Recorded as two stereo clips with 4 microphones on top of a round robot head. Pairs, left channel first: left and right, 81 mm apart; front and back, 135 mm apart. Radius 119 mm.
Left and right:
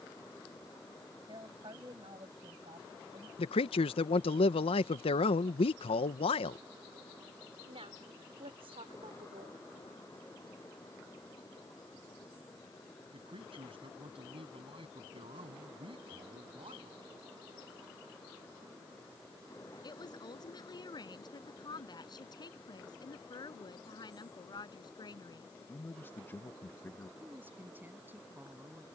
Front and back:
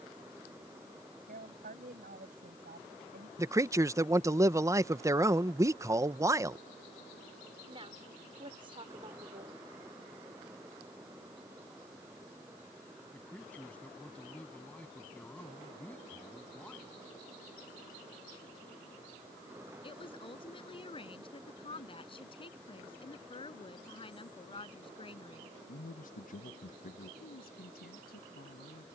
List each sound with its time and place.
1.3 s a woman speaking: 145° right
3.4 s a man speaking: 110° left
7.7 s a woman speaking: 120° right
13.1 s a man speaking: 80° right
19.8 s a woman speaking: 55° left
25.7 s a man speaking: 25° left
27.2 s a woman speaking: 25° right